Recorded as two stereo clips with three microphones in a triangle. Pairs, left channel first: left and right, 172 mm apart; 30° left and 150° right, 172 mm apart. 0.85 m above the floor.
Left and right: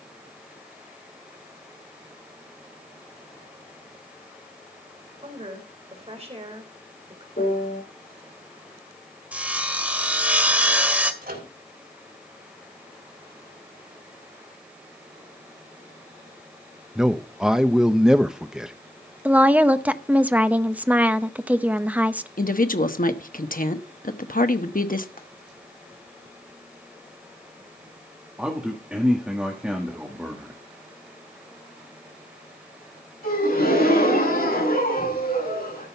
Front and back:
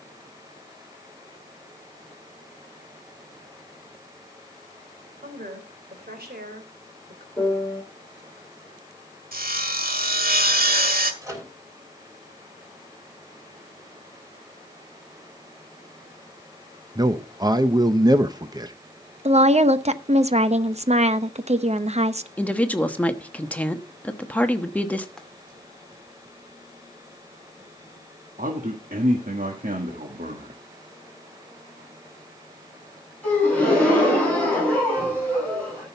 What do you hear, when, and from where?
5.2 s a woman speaking: 135° right, 3.5 m; by 7.3 s 145° right, 2.5 m
7.4 s a piano: 120° left, 8.5 m
9.3 s sawing: 170° right, 1.5 m
11.2 s a microwave: 80° right, 3 m
16.9 s a man speaking: 170° right, 0.5 m
19.2 s a woman speaking: 170° right, 0.7 m
22.4 s a woman speaking: 110° left, 1.1 m
25.2 s frying: 115° left, 2 m
28.4 s a man speaking: 175° right, 1.6 m
33.2 s a gasp: 110° left, 7 m